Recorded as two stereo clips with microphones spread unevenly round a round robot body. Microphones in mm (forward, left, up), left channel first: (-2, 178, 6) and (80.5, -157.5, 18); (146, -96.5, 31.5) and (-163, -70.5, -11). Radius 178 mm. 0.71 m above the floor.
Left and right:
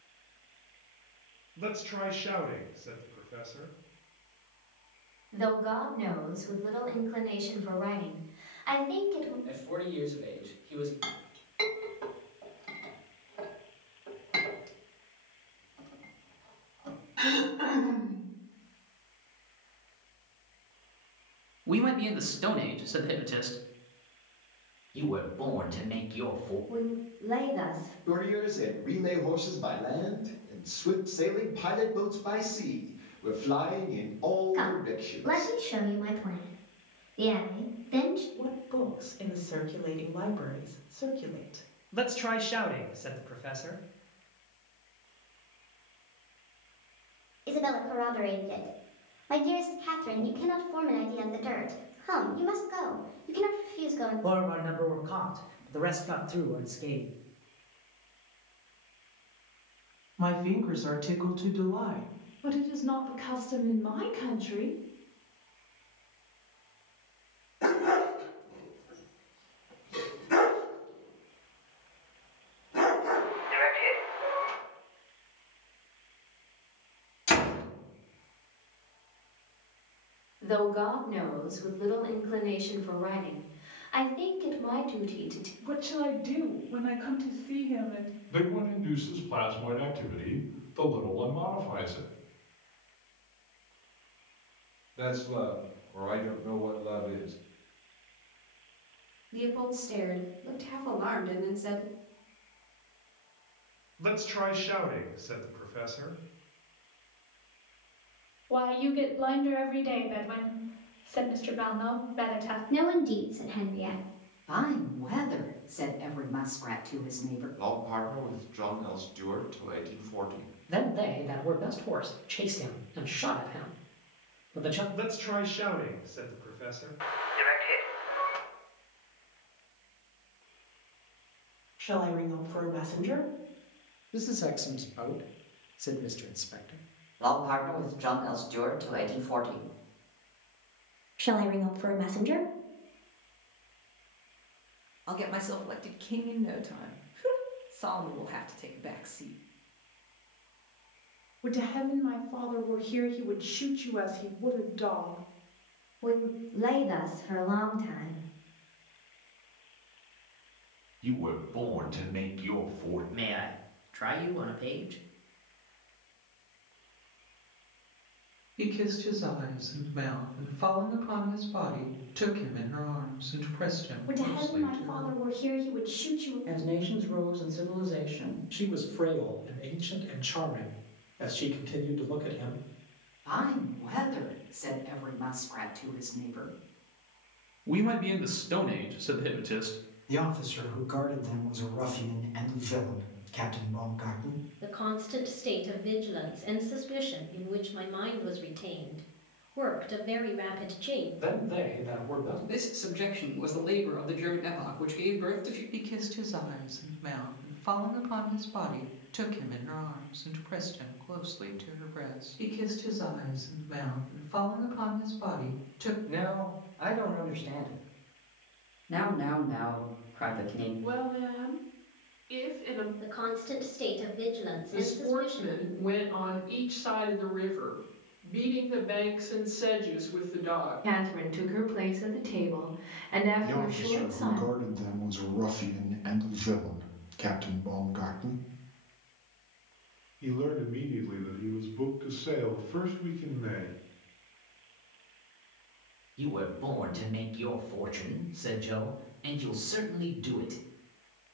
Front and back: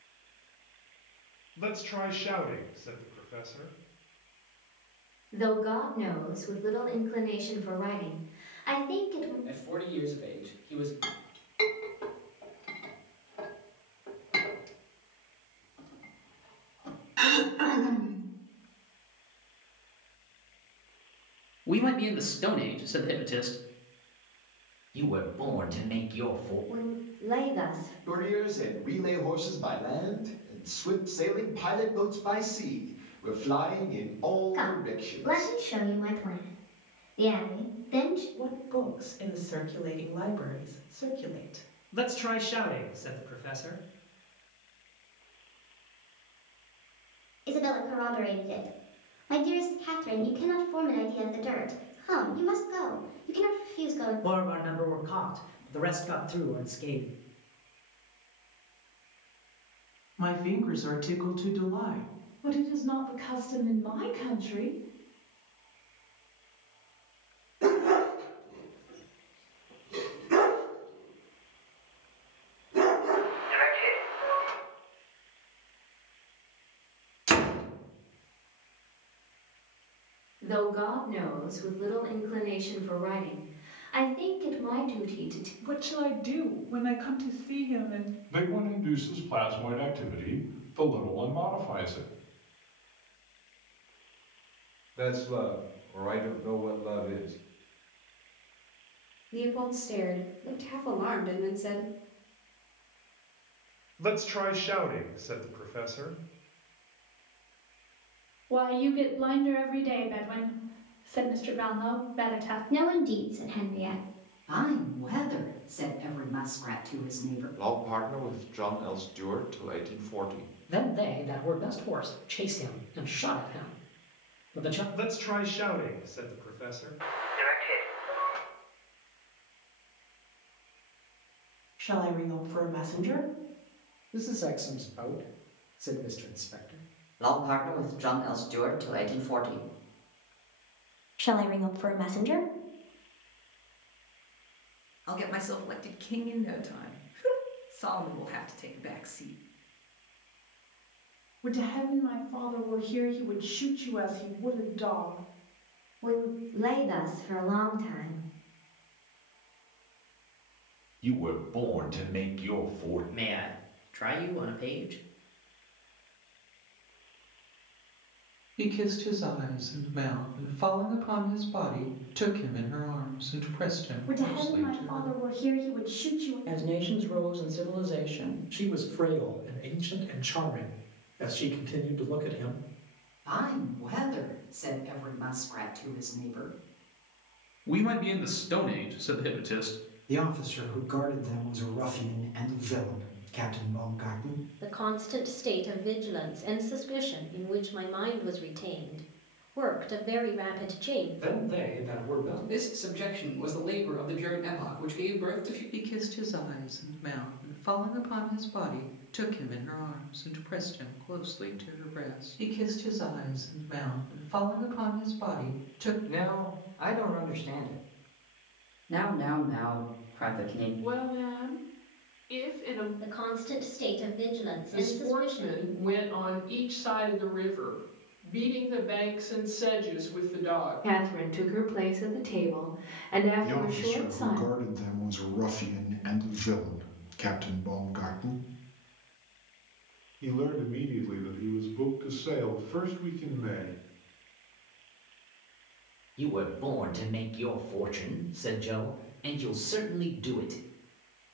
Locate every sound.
1.6 s a man speaking: 20° right, 0.7 m
5.3 s a woman speaking: 75° right, 1.5 m
9.4 s a man speaking: 65° right, 1.5 m
11.0 s a clink: 45° right, 1.0 m
17.2 s throat clearing: 155° right, 0.6 m
21.7 s a man speaking: 65° right, 0.7 m
24.9 s a man speaking: 175° right, 1.1 m
26.7 s a woman speaking: 145° right, 0.8 m
28.1 s a man speaking: 130° left, 1.9 m
34.5 s a woman speaking: 30° right, 1.6 m
38.4 s a woman speaking: 35° left, 1.0 m
41.9 s a man speaking: 20° left, 0.7 m
47.5 s a woman speaking: 5° left, 1.2 m
54.2 s a man speaking: straight ahead, 0.9 m
60.2 s a woman speaking: 45° right, 1.6 m
62.4 s a woman speaking: 55° left, 1.0 m
67.6 s a dog barking: 125° left, 1.9 m
73.1 s a man speaking: 170° left, 1.4 m
77.3 s a door slam: 160° left, 1.8 m
80.4 s a woman speaking: 110° left, 1.5 m
85.6 s a woman speaking: 155° right, 0.8 m
88.3 s a man speaking: 145° left, 2.0 m
95.0 s a man speaking: 130° right, 0.9 m
99.3 s a woman speaking: 75° right, 1.0 m
104.0 s a man speaking: 115° right, 0.8 m
108.5 s a woman speaking: 120° left, 1.8 m
112.7 s a woman speaking: 120° left, 1.3 m
114.5 s a woman speaking: 130° left, 1.4 m
117.6 s a man speaking: 100° right, 0.7 m
120.7 s a man speaking: 15° left, 0.8 m
124.9 s a man speaking: 25° right, 1.4 m
127.0 s a man speaking: 95° left, 0.6 m
131.8 s a woman speaking: 150° left, 1.7 m
134.1 s a man speaking: 100° left, 0.5 m
137.2 s a man speaking: 60° right, 1.3 m
141.2 s a woman speaking: 15° right, 0.6 m
145.1 s a woman speaking: 20° right, 0.6 m
151.4 s a woman speaking: 50° left, 0.8 m
156.0 s a woman speaking: 125° left, 1.0 m
161.0 s a man speaking: 115° right, 0.8 m
163.1 s a man speaking: 60° right, 0.6 m
168.6 s a woman speaking: 135° right, 0.9 m
174.1 s a woman speaking: 95° left, 1.2 m
176.5 s a woman speaking: 130° right, 0.7 m
178.5 s a man speaking: 120° left, 1.9 m
183.2 s a woman speaking: 145° left, 1.7 m
187.7 s a man speaking: 35° right, 0.6 m
190.1 s a man speaking: 115° left, 1.6 m
194.6 s a woman speaking: 125° right, 0.7 m
201.2 s a man speaking: 115° left, 1.9 m
202.5 s a man speaking: 100° left, 1.7 m
205.7 s a woman speaking: 60° right, 0.7 m
212.4 s a woman speaking: 150° left, 1.7 m
216.1 s a man speaking: 10° right, 1.0 m
218.9 s a man speaking: 70° left, 1.0 m
220.8 s a woman speaking: 30° right, 1.2 m
223.0 s a woman speaking: 20° left, 1.0 m
224.7 s a woman speaking: 140° left, 1.8 m
230.8 s a woman speaking: 95° right, 0.8 m
233.4 s a man speaking: 10° right, 0.6 m
240.2 s a man speaking: 155° left, 1.7 m
246.2 s a man speaking: 95° right, 0.8 m